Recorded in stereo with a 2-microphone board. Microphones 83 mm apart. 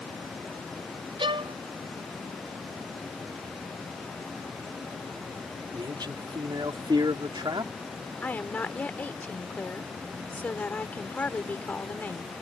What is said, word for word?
The ancient female fear of the trap? I am not yet eighteen, Claire, so that I can hardly be called a maid.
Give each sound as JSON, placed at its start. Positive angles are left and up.
{"t": 1.2, "sound": "a violin", "side_deg": -75}
{"t": 5.7, "sound": "a man speaking", "side_deg": -60}
{"t": 8.2, "sound": "a woman speaking", "side_deg": 20}